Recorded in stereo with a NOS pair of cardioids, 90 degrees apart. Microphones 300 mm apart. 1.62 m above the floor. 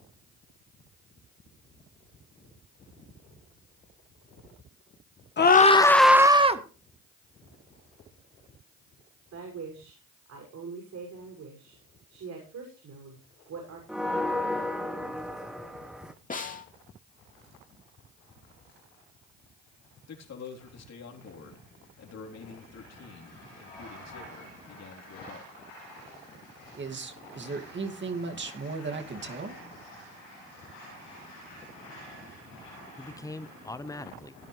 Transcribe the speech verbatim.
Ah! I wish, I only say that I wish, she had first known what our... Six fellows were to stay on board, and the remaining thirteen, including Silver, began to go up. Is, is there anything much more that I could tell? He became automatically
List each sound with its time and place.
5.4 s a scream: 40° left, 1.2 m; by 6.6 s 25° right, 1.6 m
9.3 s a woman speaking: 65° right, 6.5 m
13.9 s a bell: straight ahead, 1.4 m
16.3 s a snare drum: 25° left, 2.5 m
20.1 s a man speaking: 55° left, 4 m
26.8 s a man speaking: 40° right, 2.5 m
33.0 s a man speaking: 10° left, 0.8 m